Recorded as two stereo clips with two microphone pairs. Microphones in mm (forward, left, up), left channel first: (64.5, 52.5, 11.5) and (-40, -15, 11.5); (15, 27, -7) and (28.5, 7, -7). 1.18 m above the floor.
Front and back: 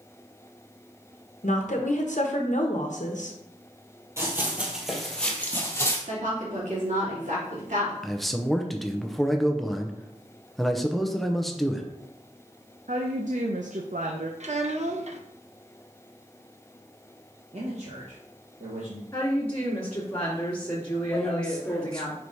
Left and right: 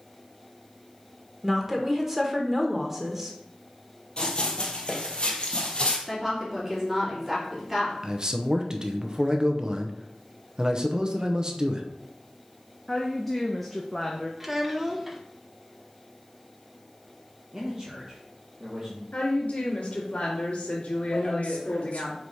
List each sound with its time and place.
1.4 s a woman speaking: 20° left, 1.1 m
4.2 s running footsteps: 150° left, 1.8 m; by 6.0 s 90° left, 2 m
6.1 s a woman speaking: 135° right, 2.5 m
8.0 s a man speaking: 50° right, 0.7 m
12.9 s a woman speaking: 155° right, 0.6 m
14.4 s a child speaking: 140° right, 1.0 m
17.5 s a man speaking: 125° right, 1.4 m
19.1 s a woman speaking: 105° left, 2 m
21.1 s a woman speaking: 115° left, 2.0 m